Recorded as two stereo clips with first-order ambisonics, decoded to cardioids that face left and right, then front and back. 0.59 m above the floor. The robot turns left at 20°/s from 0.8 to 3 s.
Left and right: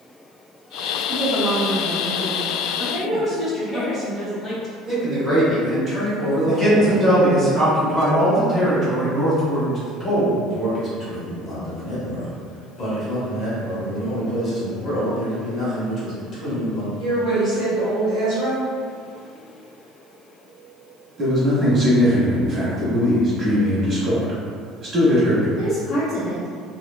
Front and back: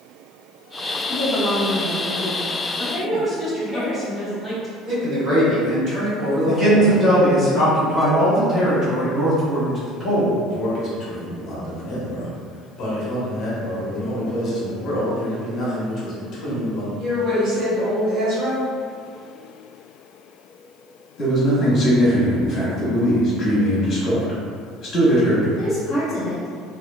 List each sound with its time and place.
1.1 s a woman speaking: 80° right, 0.7 m; by 3.9 s 120° right, 0.7 m
2.9 s a woman speaking: 70° left, 0.6 m; by 4.8 s 65° left, 0.6 m
4.9 s a man speaking: 155° right, 1.6 m
6.5 s a man speaking: 175° left, 1.1 m
10.5 s a man speaking: 35° left, 0.7 m
17.0 s a woman speaking: 145° right, 1.7 m
21.2 s a man speaking: 40° right, 0.9 m
25.6 s a woman speaking: 80° left, 0.6 m